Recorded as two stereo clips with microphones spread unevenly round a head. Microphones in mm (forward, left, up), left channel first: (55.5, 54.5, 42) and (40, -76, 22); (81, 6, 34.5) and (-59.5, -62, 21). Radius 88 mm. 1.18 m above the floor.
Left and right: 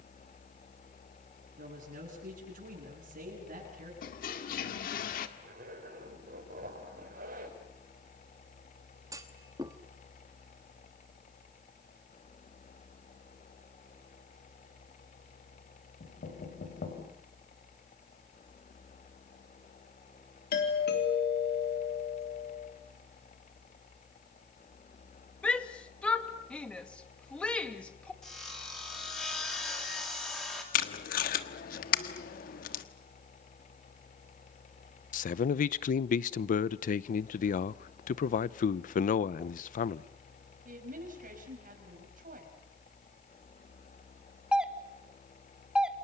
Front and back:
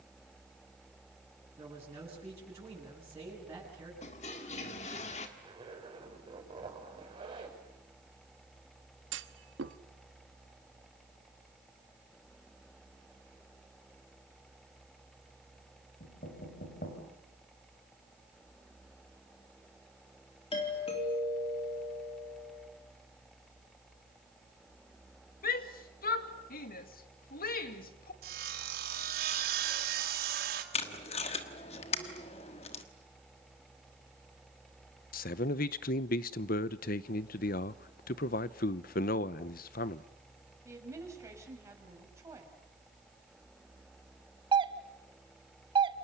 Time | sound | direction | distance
1.6 | a man speaking | 80° right | 8.5 m
4.0 | a toilet flushing | 80° left | 1.8 m
5.4 | a zipper | 95° right | 6 m
9.1 | a clunk | 170° right | 1.1 m
16.0 | knocking | 70° left | 4.5 m
20.5 | a doorbell | 85° left | 4 m
25.4 | a shout | straight ahead | 2.5 m
28.2 | sawing | 170° left | 2 m
30.7 | tape being pulled | 80° left | 1.4 m
35.1 | a man speaking | 65° left | 0.7 m
40.6 | a woman speaking | 80° right | 6 m
44.5 | a doorbell | 160° right | 1.0 m